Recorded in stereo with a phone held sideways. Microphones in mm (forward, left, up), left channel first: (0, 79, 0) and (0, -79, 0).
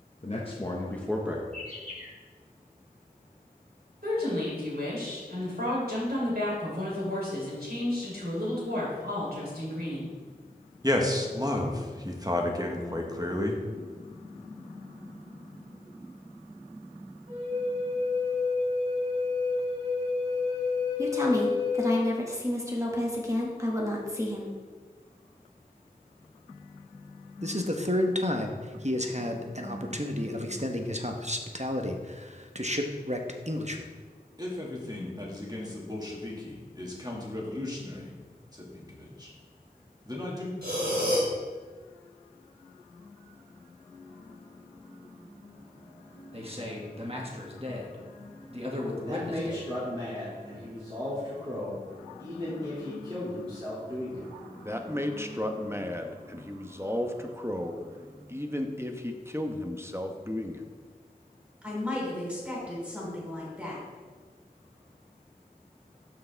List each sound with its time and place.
0.2 s a man speaking: 45° left (ahead or behind), 1.1 m; by 1.4 s 15° right (ahead or behind), 0.9 m
1.5 s a bird: 60° left (ahead or behind), 3.5 m
4.0 s a woman speaking: 80° right, 3 m
10.8 s a man speaking: 25° right (ahead or behind), 1.0 m
17.3 s a flute: 55° right (ahead or behind), 3.5 m
21.0 s a woman speaking: 20° right (ahead or behind), 1.4 m
27.4 s a man speaking: 45° right (ahead or behind), 0.8 m
34.4 s a man speaking: 25° right (ahead or behind), 1.6 m
40.6 s breathing: 80° right, 3 m
46.3 s a man speaking: 40° right (ahead or behind), 1.5 m
49.0 s a man speaking: 30° right (ahead or behind), 2 m
54.6 s a man speaking: 15° right (ahead or behind), 0.7 m
61.6 s a woman speaking: 5° right (ahead or behind), 3 m